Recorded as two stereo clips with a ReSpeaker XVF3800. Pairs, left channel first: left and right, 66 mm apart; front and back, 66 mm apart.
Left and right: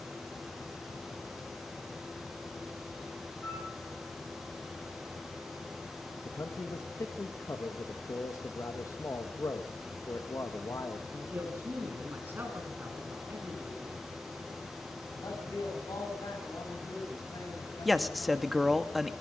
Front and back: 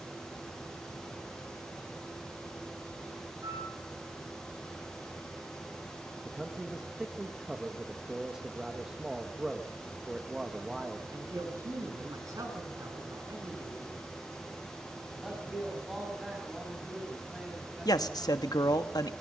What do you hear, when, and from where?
3.4 s a flute: 160° left, 10 m
6.2 s a man speaking: 105° left, 1.3 m
11.1 s a man speaking: 150° right, 8.5 m
15.2 s a man speaking: 95° left, 7.5 m
17.9 s a man speaking: straight ahead, 1.2 m